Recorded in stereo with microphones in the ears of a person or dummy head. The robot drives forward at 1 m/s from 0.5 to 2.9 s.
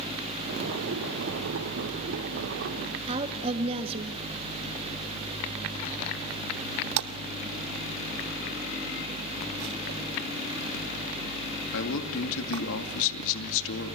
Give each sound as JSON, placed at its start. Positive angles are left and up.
{"t": 3.1, "sound": "a woman speaking", "side_deg": -30, "distance_m": 1.2}
{"t": 7.0, "sound": "a splash", "side_deg": -70, "distance_m": 0.8}
{"t": 11.7, "sound": "a man speaking", "side_deg": 75, "distance_m": 2.5}